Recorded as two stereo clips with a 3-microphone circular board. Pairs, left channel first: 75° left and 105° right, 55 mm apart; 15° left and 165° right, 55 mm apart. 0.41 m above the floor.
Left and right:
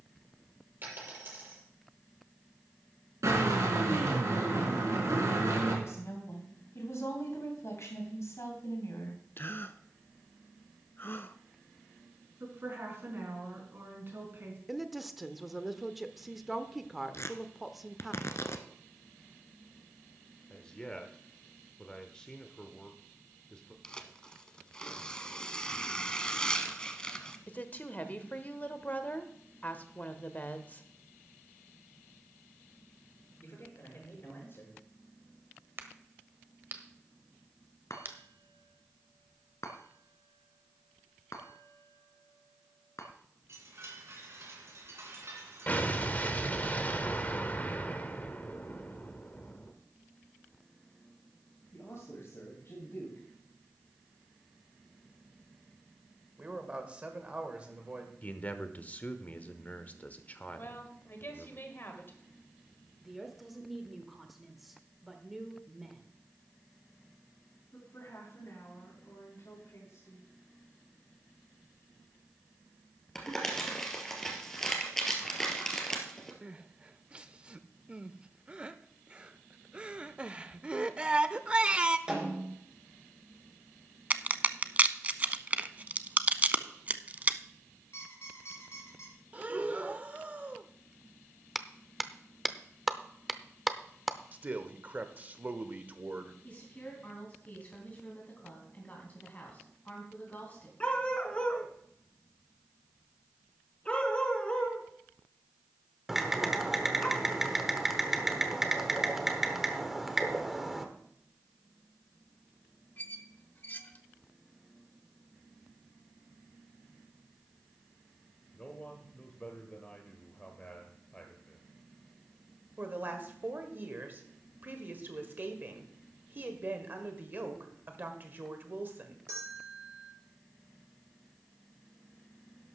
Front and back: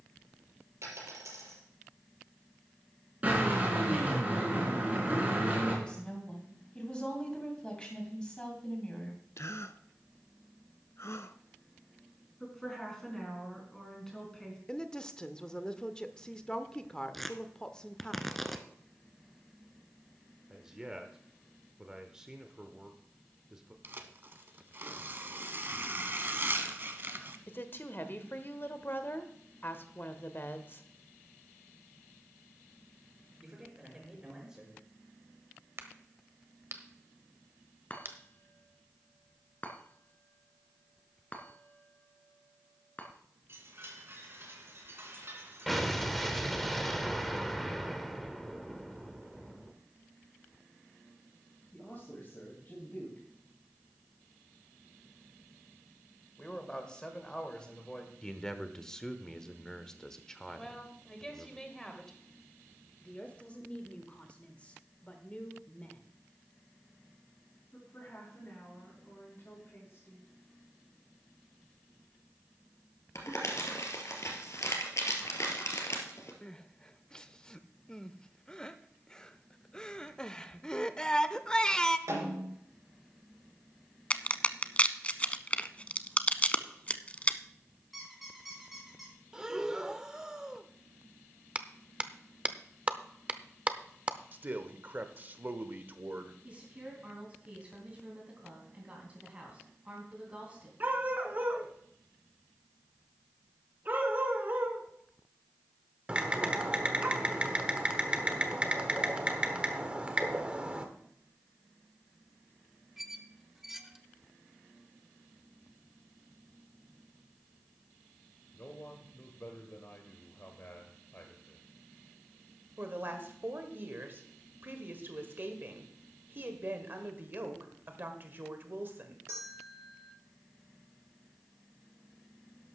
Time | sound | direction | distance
0.8 | a dropped coin | 150° right | 5.5 m
3.2 | a drill | 105° right | 4.5 m
5.8 | a woman speaking | 85° left | 3 m
9.4 | a gasp | 35° left | 0.7 m
12.4 | a woman speaking | 65° right | 4 m
14.7 | a woman speaking | 15° right | 0.8 m
17.1 | tearing paper | 105° left | 0.9 m
20.5 | a man speaking | 130° left | 0.9 m
23.8 | tearing paper | 150° left | 1.0 m
27.5 | a woman speaking | 35° left | 1.1 m
33.4 | a man speaking | 115° left | 6 m
35.8 | a crack | 140° right | 1.2 m
37.9 | a chime | 75° left | 1.8 m
43.5 | a chime | 130° right | 3.5 m
45.7 | an explosion | 100° left | 1.1 m
51.7 | a man speaking | 60° left | 3 m
56.4 | a man speaking | 45° right | 1.9 m
58.2 | a man speaking | 85° left | 1.0 m
60.6 | a woman speaking | 95° left | 2 m
63.0 | a woman speaking | 15° right | 1.1 m
67.7 | a woman speaking | 55° left | 4.5 m
73.2 | crumpling | 5° right | 2 m
76.4 | crying | 45° right | 0.6 m
82.1 | a snare drum | 175° right | 3.5 m
84.1 | a crack | 45° right | 0.5 m
87.9 | a squeak | 110° left | 4 m
89.3 | breathing | 100° right | 0.7 m
91.5 | a clap | 170° left | 0.7 m
94.3 | a man speaking | 140° right | 0.9 m
96.4 | a woman speaking | 135° left | 3 m
100.8 | a dog barking | 145° left | 1.8 m
106.1 | typing on a keyboard | straight behind | 1.2 m
113.0 | a squeak | 110° left | 0.8 m
118.5 | a man speaking | 20° left | 1.3 m
122.8 | a woman speaking | 135° right | 1.6 m
129.3 | a bell | 130° right | 3.5 m